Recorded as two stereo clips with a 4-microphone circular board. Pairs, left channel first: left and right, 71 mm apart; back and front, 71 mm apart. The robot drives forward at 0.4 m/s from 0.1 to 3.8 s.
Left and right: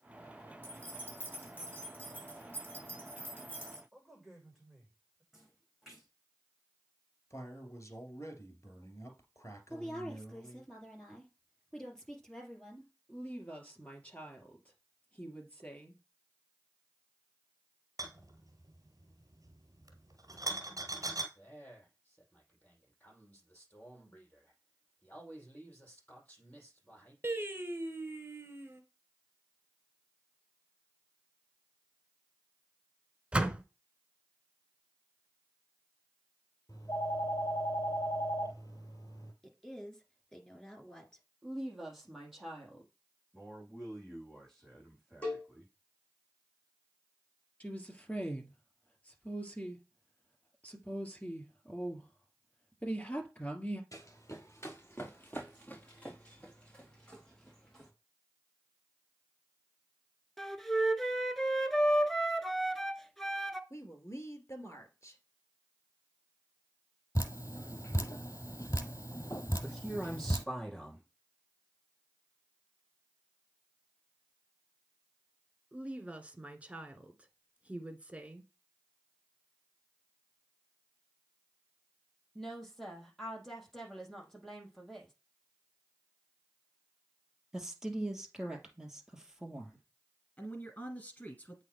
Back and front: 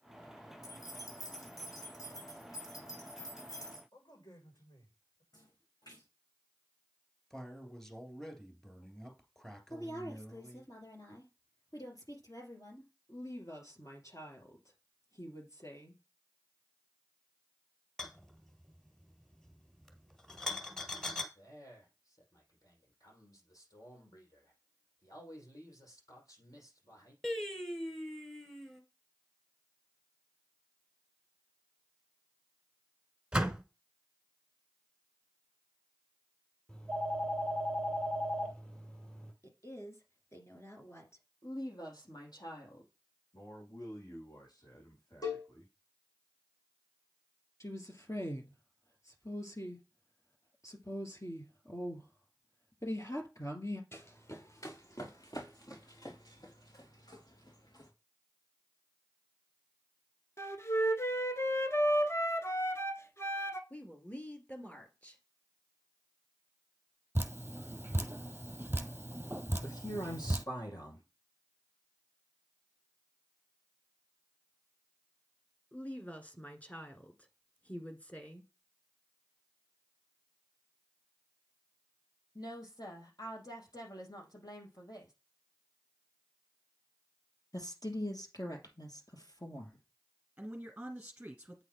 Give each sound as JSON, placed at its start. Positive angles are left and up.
{"t": 0.6, "sound": "keys jangling", "azimuth_deg": 155, "distance_m": 4.0}
{"t": 3.9, "sound": "a man speaking", "azimuth_deg": 175, "distance_m": 7.5}
{"t": 5.3, "sound": "a splash", "azimuth_deg": -175, "distance_m": 6.5}
{"t": 7.3, "sound": "a man speaking", "azimuth_deg": 95, "distance_m": 2.0}
{"t": 9.7, "sound": "a woman speaking", "azimuth_deg": 170, "distance_m": 3.0}
{"t": 13.1, "sound": "a woman speaking", "azimuth_deg": 150, "distance_m": 2.5}
{"t": 18.0, "sound": "a rattle", "azimuth_deg": -100, "distance_m": 1.9}
{"t": 21.4, "sound": "a man speaking", "azimuth_deg": 155, "distance_m": 5.5}
{"t": 27.2, "sound": "singing", "azimuth_deg": -105, "distance_m": 1.3}
{"t": 33.3, "sound": "a door slam", "azimuth_deg": -55, "distance_m": 0.8}
{"t": 36.7, "sound": "a phone ringing", "azimuth_deg": 100, "distance_m": 2.0}
{"t": 39.4, "sound": "a woman speaking", "azimuth_deg": 165, "distance_m": 2.0}
{"t": 41.4, "sound": "a woman speaking", "azimuth_deg": 180, "distance_m": 3.5}
{"t": 43.3, "sound": "a man speaking", "azimuth_deg": 170, "distance_m": 5.5}
{"t": 45.2, "sound": "a cowbell", "azimuth_deg": 160, "distance_m": 5.5}
{"t": 47.6, "sound": "a woman speaking", "azimuth_deg": 155, "distance_m": 2.0}
{"t": 53.9, "sound": "running footsteps", "azimuth_deg": 130, "distance_m": 3.0}
{"t": 60.4, "sound": "a flute", "azimuth_deg": 170, "distance_m": 0.9}
{"t": 63.7, "sound": "a woman speaking", "azimuth_deg": 115, "distance_m": 2.0}
{"t": 67.2, "sound": "dripping", "azimuth_deg": 55, "distance_m": 0.7}
{"t": 69.6, "sound": "a man speaking", "azimuth_deg": 170, "distance_m": 4.0}
{"t": 75.7, "sound": "a woman speaking", "azimuth_deg": -140, "distance_m": 1.4}
{"t": 82.3, "sound": "a woman speaking", "azimuth_deg": 175, "distance_m": 3.5}
{"t": 87.5, "sound": "a woman speaking", "azimuth_deg": -175, "distance_m": 2.5}
{"t": 90.4, "sound": "a man speaking", "azimuth_deg": 60, "distance_m": 1.4}